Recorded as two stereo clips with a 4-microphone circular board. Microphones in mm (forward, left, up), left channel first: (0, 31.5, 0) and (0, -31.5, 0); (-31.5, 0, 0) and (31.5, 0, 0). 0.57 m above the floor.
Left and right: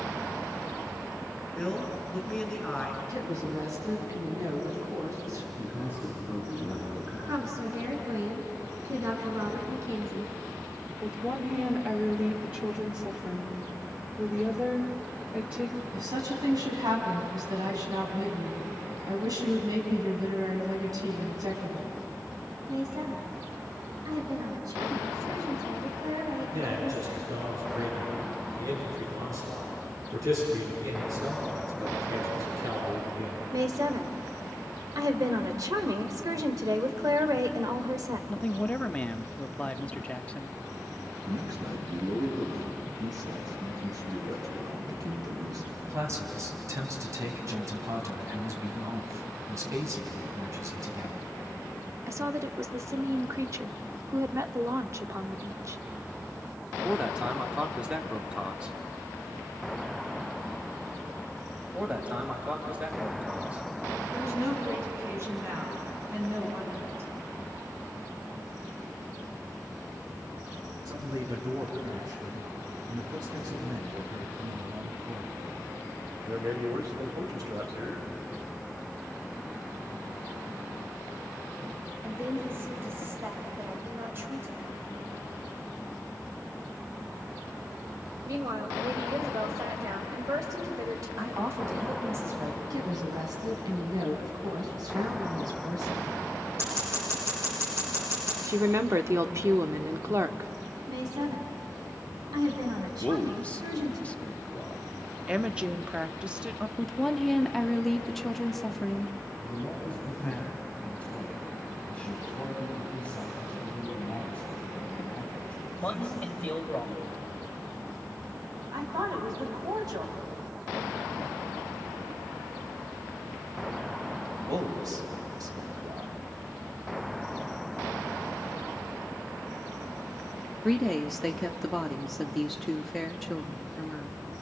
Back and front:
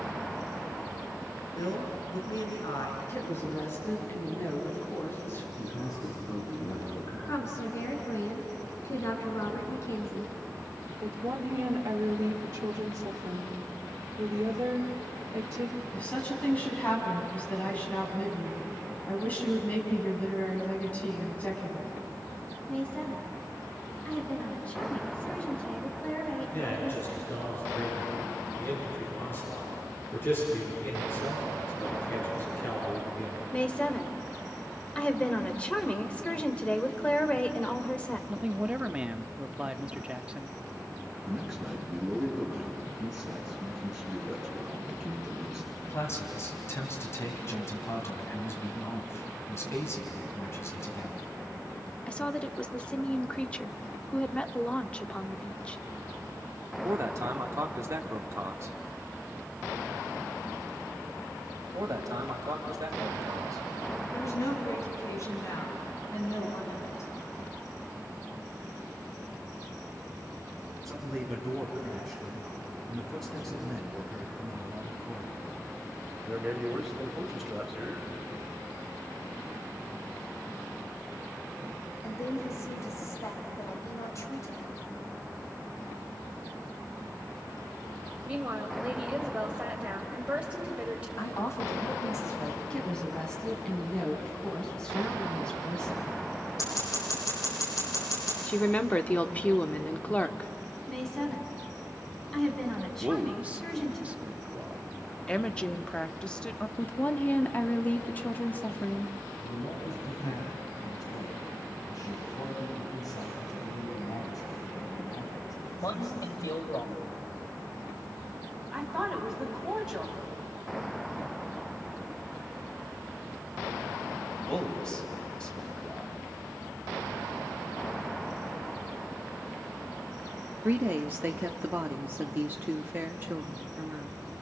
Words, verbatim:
Bill, look me in the eye. Ted was arrested. You know, of course. From Sir Derek Williams to Doctor Robert McKenzie. With one hand, I relieve the children's suffering. With the other, I take... If such a thing should happen, is that I should outlive you. I wish you would make me your literary legatee and executor. May seventh. I have been on the chief secretary declaring... Yeah, just as Donald's breaking the infantry onslaught, participating in the self-defense by the captains of cavalry beginning. May seventh. I have been on a charming excursion today with Clara Ray and all her set. Nothing whatever, ma'am, replied Mister Jackson. Next night, we will go down inside from the Placidus attempts to take Johnson Potter and was beaten off. Miss Ainslie emerges into galley. I saw that it was the simian creature who had met the launch upon the beach. Before that time, I thought it was that broke Cox. Before that time, I thought it was that broke Cox. There is no great occasion now, and no argument. Suddenly, the door crashed open, and the footsteps of men were heard coming along the corridor. There may be worse than poachers trapped here. And then he seemed to suspect that I would not treat him. Meanwhile, Lady Isabel sat down and burst into bitter tears. I offered to help Missus Wright. It was arrested, and you know, of course, was found in his person. She remembered the old pew woman and clerk. May seventh. I have been on a charming excursion to speak well. Emma Jane practiced it. With one hand, I relieve the children's suffering. Her life was profound and fled. She was plugged into insight into the little models of the imagination. Buttons and field roll. I thought it was the cordial. Bulls, Smith cried. Three days they kept the bodies of these two fair children from earth.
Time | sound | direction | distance
1.6 | a man speaking | 170° left | 6.5 m
3.1 | a woman speaking | 130° right | 5.5 m
5.6 | a man speaking | 150° right | 8 m
7.3 | a woman speaking | 135° right | 5.5 m
11.0 | a woman speaking | 25° right | 2 m
15.9 | a woman speaking | 110° right | 5.5 m
22.7 | a woman speaking | 110° right | 5.5 m
26.5 | a man speaking | 125° right | 9 m
33.5 | a woman speaking | 110° right | 1.9 m
38.3 | a man speaking | 50° left | 0.8 m
41.2 | a man speaking | 85° right | 8 m
45.9 | a man speaking | 130° right | 3.5 m
52.1 | a woman speaking | 110° right | 0.9 m
56.8 | a man speaking | 20° right | 1.5 m
61.7 | a man speaking | 25° right | 2.5 m
64.1 | a woman speaking | 140° right | 7 m
70.8 | a man speaking | 90° right | 4.5 m
76.2 | a man speaking | 85° right | 2.5 m
82.0 | a woman speaking | 145° right | 3.5 m
88.2 | a woman speaking | 70° right | 3 m
91.2 | a woman speaking | 140° right | 4.5 m
92.7 | a woman speaking | 100° right | 5 m
96.6 | scissors | 145° right | 9 m
98.5 | a woman speaking | 120° right | 1.0 m
100.9 | a woman speaking | 95° right | 4.5 m
103.0 | a man speaking | 45° left | 0.6 m
105.3 | a woman speaking | 135° right | 0.7 m
106.8 | a woman speaking | 170° left | 1.1 m
109.4 | a man speaking | 165° left | 4 m
115.8 | a man speaking | 160° left | 2.5 m
118.7 | a woman speaking | 80° right | 3 m
124.5 | a man speaking | 100° right | 3.5 m
130.6 | a woman speaking | straight ahead | 0.8 m